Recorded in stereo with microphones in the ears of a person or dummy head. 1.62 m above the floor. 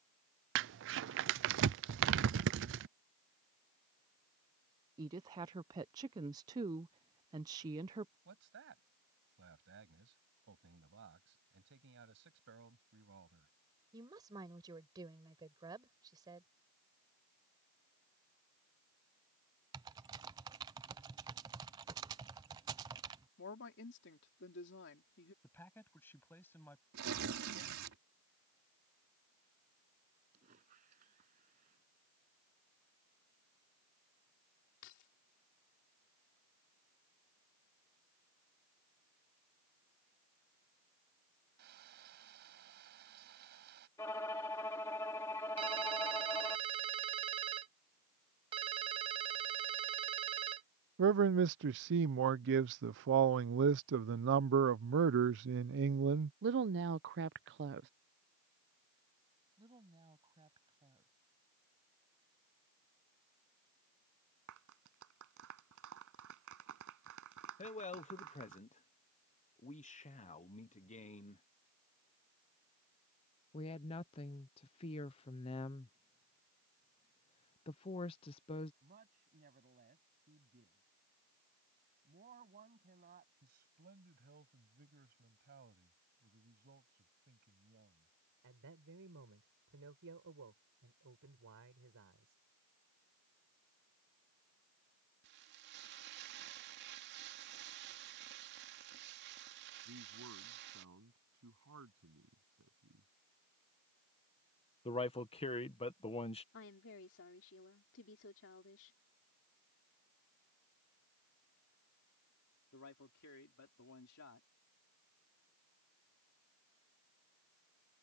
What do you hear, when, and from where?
0.6 s crumpling: 65° right (ahead or behind)
5.0 s a woman speaking: 25° right (ahead or behind)
8.2 s a man speaking: 65° right (ahead or behind)
13.9 s a woman speaking: 20° right (ahead or behind)
19.7 s typing on a keyboard: 15° right (ahead or behind)
23.4 s a woman speaking: 65° left (ahead or behind)
25.4 s a man speaking: 10° left (ahead or behind)
26.9 s tearing paper: 85° right
30.3 s a squeak: 40° right (ahead or behind)
34.8 s keys jangling: 65° left (ahead or behind)
41.6 s frying: 55° right (ahead or behind)
44.0 s a violin: 15° left (ahead or behind)
45.6 s a ringtone: 30° right (ahead or behind)
51.0 s a man speaking: 60° right (ahead or behind)
56.4 s a woman speaking: 60° right (ahead or behind)
59.6 s a woman speaking: 25° right (ahead or behind)
64.5 s a clap: 70° right (ahead or behind)
67.6 s a man speaking: 30° left (ahead or behind)
73.5 s a woman speaking: 30° left (ahead or behind)
78.8 s a man speaking: 40° right (ahead or behind)
83.4 s a man speaking: 50° right (ahead or behind)
88.4 s a man speaking: 70° right (ahead or behind)
95.2 s frying: 60° right (ahead or behind)
99.8 s a man speaking: 85° right
104.8 s a man speaking: 30° left (ahead or behind)
106.5 s a woman speaking: 70° left (ahead or behind)
112.7 s a man speaking: 85° left